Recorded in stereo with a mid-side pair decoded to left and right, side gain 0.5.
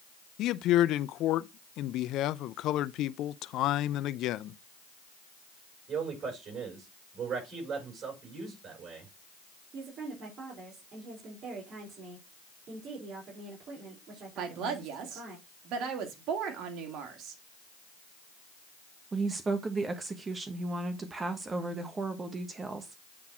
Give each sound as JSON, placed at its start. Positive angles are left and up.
{"t": 0.4, "sound": "a man speaking", "azimuth_deg": 70, "distance_m": 0.5}
{"t": 5.9, "sound": "a man speaking", "azimuth_deg": -50, "distance_m": 7.0}
{"t": 9.7, "sound": "a woman speaking", "azimuth_deg": -55, "distance_m": 4.5}
{"t": 14.4, "sound": "a woman speaking", "azimuth_deg": -70, "distance_m": 2.0}
{"t": 19.1, "sound": "a woman speaking", "azimuth_deg": -35, "distance_m": 1.3}